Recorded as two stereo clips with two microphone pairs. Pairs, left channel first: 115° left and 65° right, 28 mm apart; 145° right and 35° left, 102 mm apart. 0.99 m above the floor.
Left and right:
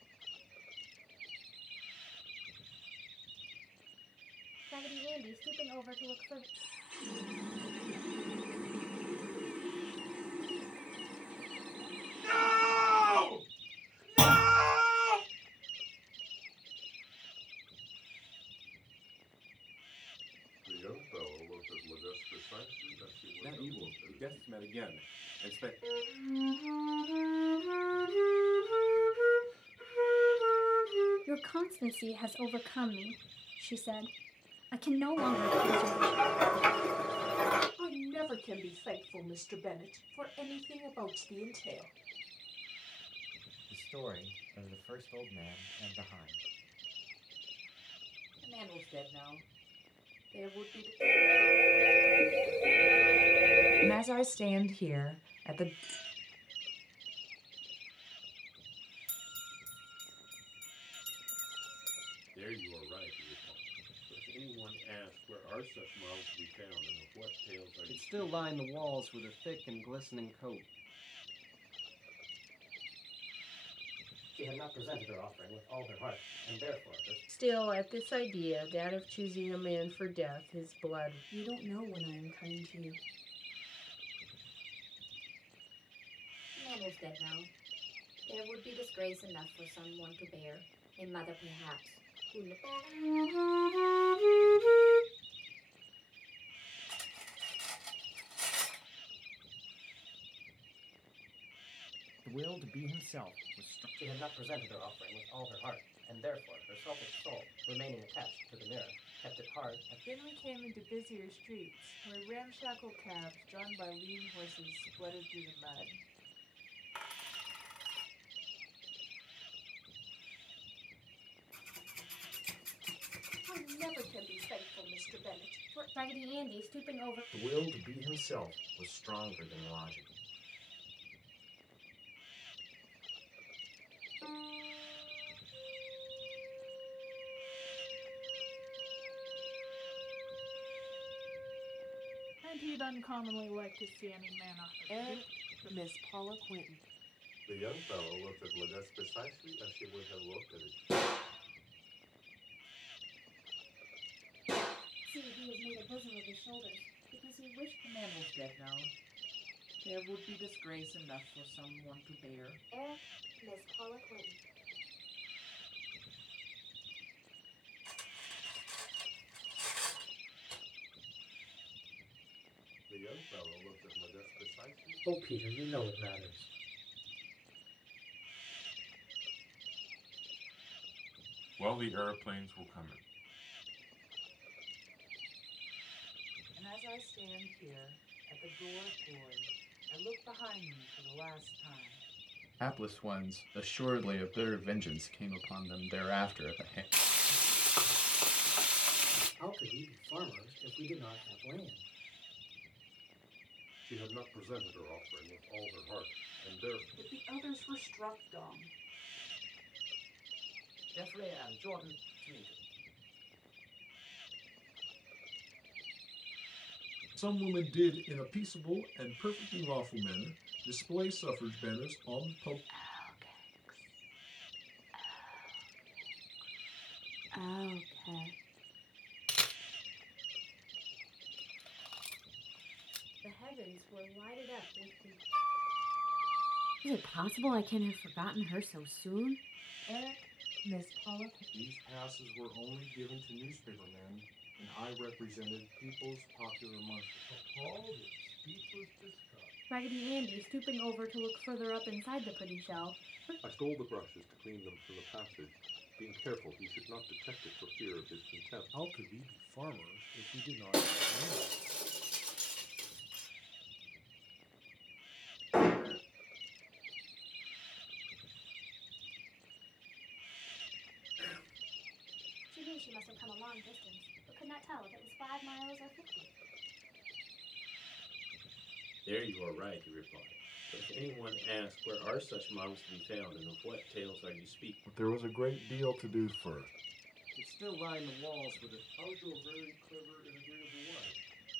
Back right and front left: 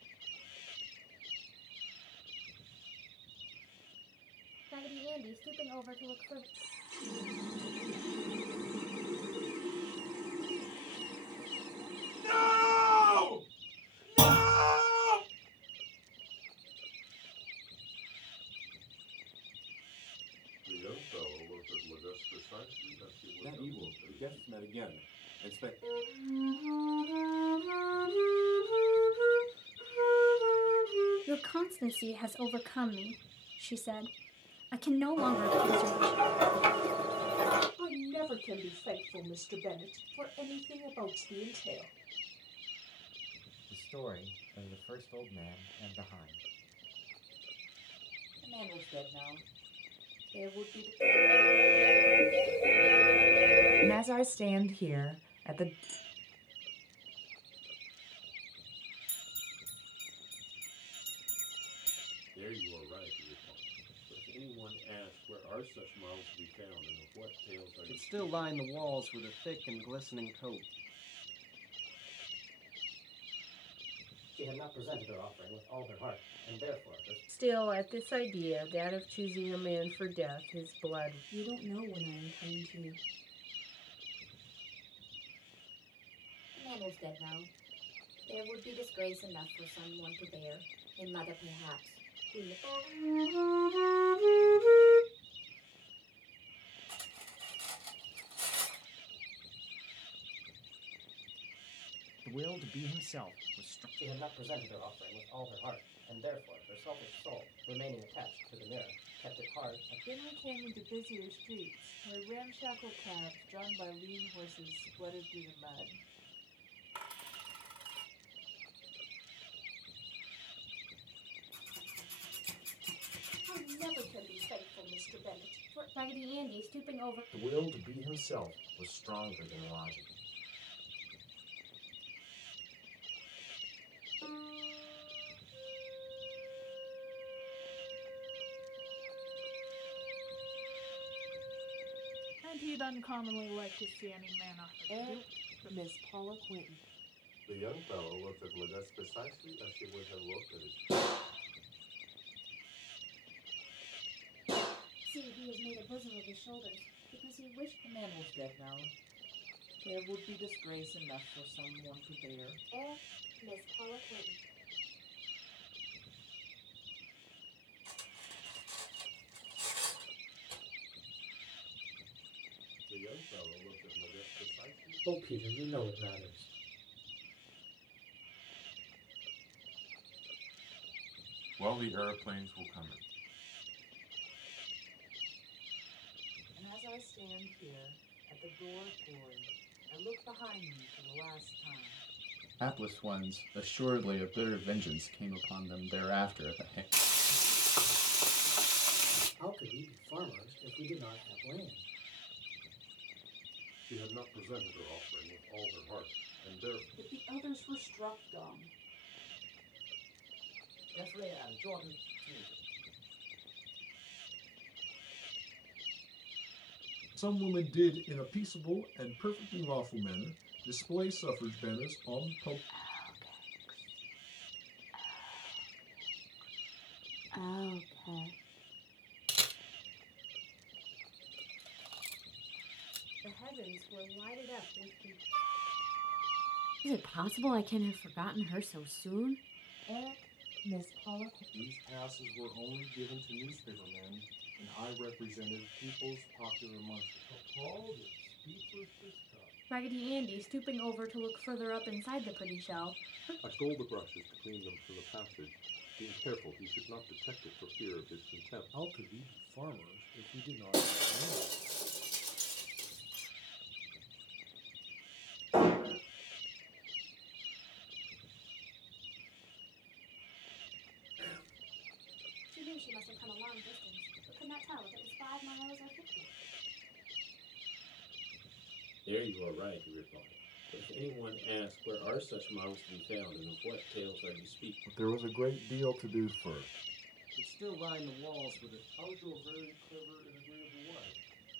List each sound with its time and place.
4.7 s a woman speaking: straight ahead, 0.8 m
6.5 s a running tap: 15° right, 0.9 m
12.2 s a scream: 5° left, 2 m
14.2 s a clunk: 5° right, 1.9 m
20.7 s a man speaking: 35° left, 2 m
23.4 s a man speaking: 15° left, 1.2 m
25.8 s a flute: 40° left, 2.5 m
31.3 s a woman speaking: 65° right, 0.6 m
35.2 s dishes clattering: 50° left, 1.7 m
37.8 s a woman speaking: 25° left, 1.3 m
43.7 s a man speaking: 155° right, 1.0 m
48.4 s a woman speaking: 45° left, 3.5 m
51.0 s an alarm: 110° right, 0.9 m
53.8 s a woman speaking: 95° left, 0.7 m
55.8 s a clink: 15° left, 1.6 m
59.1 s a bell: 40° left, 4.5 m
62.4 s a man speaking: 50° left, 1.9 m
67.9 s a man speaking: 40° right, 0.7 m
74.3 s a man speaking: 25° left, 2 m
77.3 s a woman speaking: 95° left, 0.6 m
81.3 s a woman speaking: 15° left, 1.4 m
86.6 s a woman speaking: 10° left, 2 m
92.6 s a flute: 55° left, 0.5 m
96.9 s cutlery clinking: 15° left, 1.9 m
102.2 s a man speaking: 50° right, 0.6 m
104.0 s a man speaking: 30° left, 2.5 m
110.1 s a woman speaking: 35° left, 1.3 m
117.0 s a dropped coin: 5° left, 1.1 m
121.5 s scissors: 20° left, 3.5 m
123.5 s a woman speaking: 30° left, 2 m
126.0 s a woman speaking: 40° left, 2 m
127.3 s a man speaking: 25° left, 3 m
134.2 s a piano: 125° right, 0.9 m
135.5 s a flute: 20° right, 1.4 m
142.4 s a woman speaking: 40° right, 0.8 m
144.9 s a woman speaking: 45° left, 0.5 m
147.5 s a man speaking: 15° left, 2 m
150.9 s a gunshot: 45° left, 3.5 m
155.1 s a woman speaking: 90° right, 1.3 m
157.8 s a woman speaking: 50° left, 1.9 m
162.7 s a woman speaking: 25° left, 3.5 m
167.8 s cutlery clinking: 45° left, 2.5 m
170.5 s tearing paper: 10° left, 2.5 m
172.9 s a man speaking: 40° left, 4 m
175.1 s a man speaking: 40° left, 3.5 m
181.6 s a man speaking: 60° left, 1.1 m
186.6 s a woman speaking: 20° left, 3 m
192.6 s a man speaking: 55° left, 0.9 m
196.9 s frying: 15° right, 1.0 m
199.4 s a man speaking: 20° left, 1.9 m
203.9 s a man speaking: 45° left, 2.5 m
207.0 s a woman speaking: 40° left, 3.5 m
210.9 s a man speaking: 30° left, 3 m
217.2 s a man speaking: straight behind, 1.0 m
222.7 s whispering: 165° right, 0.5 m
229.3 s a camera shutter: 65° left, 0.8 m
233.2 s a woman speaking: 80° right, 1.3 m
235.3 s a flute: 20° left, 4 m
236.8 s a woman speaking: 40° right, 0.7 m
239.9 s a woman speaking: 25° left, 4.5 m
241.5 s a man speaking: 30° left, 1.4 m
247.3 s a man speaking: 20° left, 4 m
249.7 s a woman speaking: 55° right, 1.0 m
253.4 s a man speaking: 130° right, 0.6 m
258.7 s a man speaking: 20° left, 0.7 m
260.7 s breaking glass: straight ahead, 1.7 m
265.5 s hammering: 25° left, 3.5 m
271.2 s whispering: 25° left, 2 m
272.5 s a woman speaking: 35° left, 3 m
279.1 s a man speaking: 40° left, 4 m
284.9 s a man speaking: 65° left, 0.7 m
287.4 s a man speaking: 55° left, 1.4 m
289.0 s a man speaking: 30° left, 2 m